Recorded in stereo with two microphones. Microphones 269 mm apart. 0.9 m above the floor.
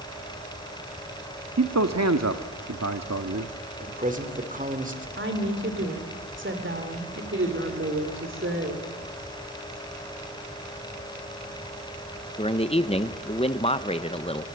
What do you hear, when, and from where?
1.6 s a man speaking: 75° right (ahead or behind), 1.4 m
3.8 s a man speaking: 30° right (ahead or behind), 3 m
5.2 s a woman speaking: 45° right (ahead or behind), 3.5 m
7.3 s a woman speaking: 45° right (ahead or behind), 3.5 m
12.4 s a man speaking: 20° left (ahead or behind), 0.9 m